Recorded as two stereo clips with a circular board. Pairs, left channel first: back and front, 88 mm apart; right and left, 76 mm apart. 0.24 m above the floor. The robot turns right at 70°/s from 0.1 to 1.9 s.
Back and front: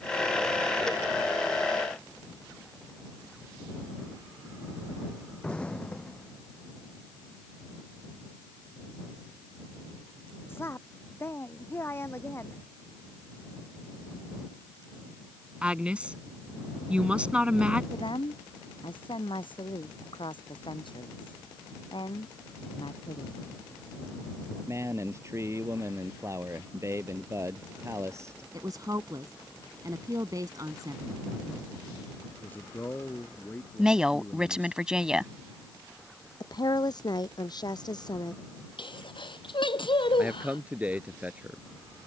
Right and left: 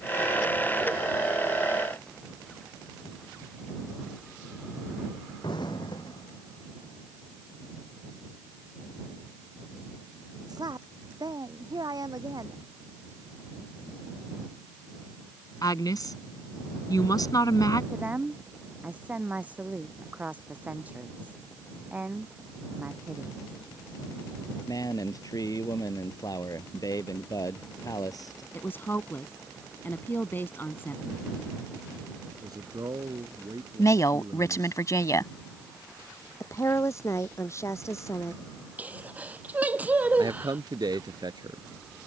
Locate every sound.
5.4 s an explosion: 100° right
10.5 s a woman speaking: 115° left
15.6 s a woman speaking: 75° right
17.9 s a woman speaking: 160° left
24.7 s a man speaking: 55° right
28.5 s a woman speaking: 35° right
32.4 s a man speaking: 115° left
33.8 s a woman speaking: 75° right
36.4 s a woman speaking: 140° right
38.8 s a sneeze: 160° left
40.2 s a man speaking: 75° left